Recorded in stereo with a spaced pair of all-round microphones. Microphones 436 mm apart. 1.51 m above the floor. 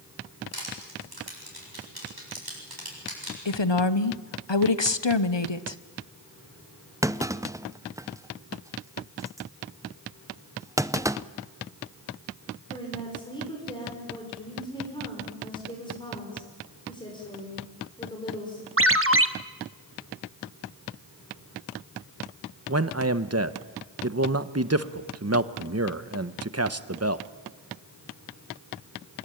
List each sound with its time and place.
0.5 s crushing: 55° right (ahead or behind), 7 m
3.5 s a woman speaking: 75° left (ahead or behind), 1.1 m
7.0 s a clunk: 5° right (ahead or behind), 0.5 m
12.7 s a woman speaking: 10° left (ahead or behind), 6.5 m
18.8 s a ringtone: 30° right (ahead or behind), 0.9 m
22.7 s a man speaking: 35° right (ahead or behind), 1.0 m